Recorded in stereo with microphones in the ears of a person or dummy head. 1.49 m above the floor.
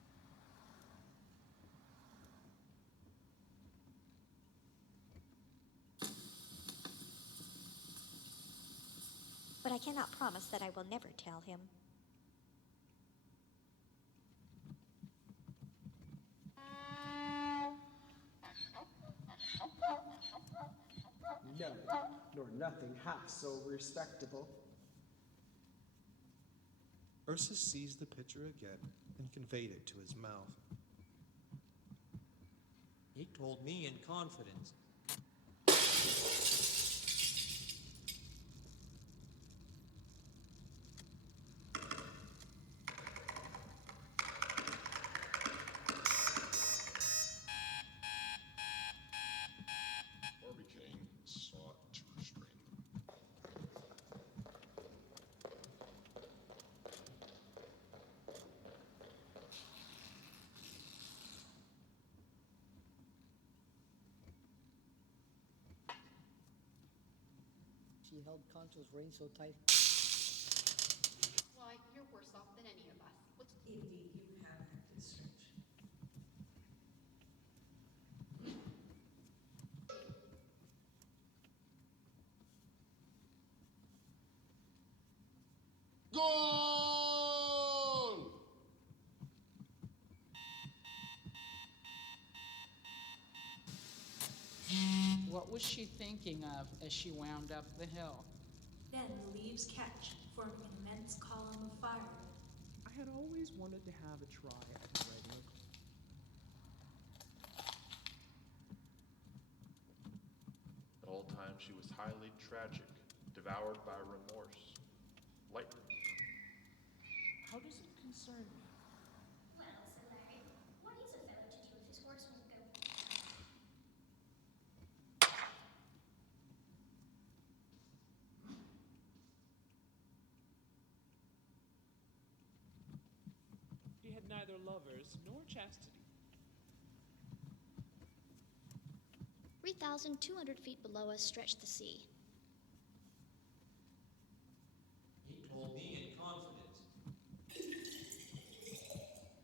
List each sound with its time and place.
6.0 s a running tap: 20° right (ahead or behind), 1.4 m
9.6 s a woman speaking: 35° left (ahead or behind), 0.7 m
16.6 s a shout: 10° left (ahead or behind), 1.6 m
21.4 s a woman speaking: 15° left (ahead or behind), 1.9 m
27.3 s a man speaking: 40° right (ahead or behind), 0.7 m
33.1 s a man speaking: 65° left (ahead or behind), 1.0 m
35.7 s breaking glass: 25° right (ahead or behind), 1.2 m
41.7 s typing on a keyboard: 60° right (ahead or behind), 3 m
46.0 s an alarm clock: 80° right, 4.5 m
47.5 s an alarm clock: 45° left (ahead or behind), 1.4 m
50.4 s a man speaking: centre (ahead or behind), 3 m
53.1 s running footsteps: 10° right (ahead or behind), 5 m; by 59.4 s 45° right (ahead or behind), 9.5 m
59.5 s tearing paper: 15° right (ahead or behind), 7 m
65.9 s a snare drum: 10° left (ahead or behind), 1.7 m
68.0 s a man speaking: 40° right (ahead or behind), 0.7 m
69.7 s frying: 35° right (ahead or behind), 0.5 m
71.5 s a woman speaking: 5° left (ahead or behind), 6 m
73.7 s a woman speaking: 75° right (ahead or behind), 8 m
78.3 s a whoosh: 30° right (ahead or behind), 7.5 m
79.9 s a cowbell: 60° right (ahead or behind), 5 m
86.1 s a shout: 25° right (ahead or behind), 1.1 m
90.3 s an alarm clock: 30° right (ahead or behind), 1.4 m
93.7 s a phone buzzing: 60° left (ahead or behind), 2 m
95.3 s a woman speaking: centre (ahead or behind), 1.2 m
98.9 s a woman speaking: 80° right, 4 m
102.8 s a woman speaking: 60° right (ahead or behind), 0.7 m
104.5 s a bell: 30° left (ahead or behind), 1.3 m
111.0 s a man speaking: 5° right (ahead or behind), 3 m
115.9 s a bird: 30° right (ahead or behind), 2 m
117.4 s a man speaking: 30° left (ahead or behind), 2.5 m
119.5 s a woman speaking: 85° right, 8.5 m
122.7 s a pop: 35° left (ahead or behind), 6 m
125.2 s a clap: 50° right (ahead or behind), 0.7 m
128.3 s a whoosh: 75° right (ahead or behind), 6 m
134.0 s a woman speaking: 40° right (ahead or behind), 0.9 m
139.6 s a woman speaking: 45° left (ahead or behind), 1.0 m
145.2 s a man speaking: 75° right (ahead or behind), 8 m
147.5 s a splash: 45° right (ahead or behind), 4.5 m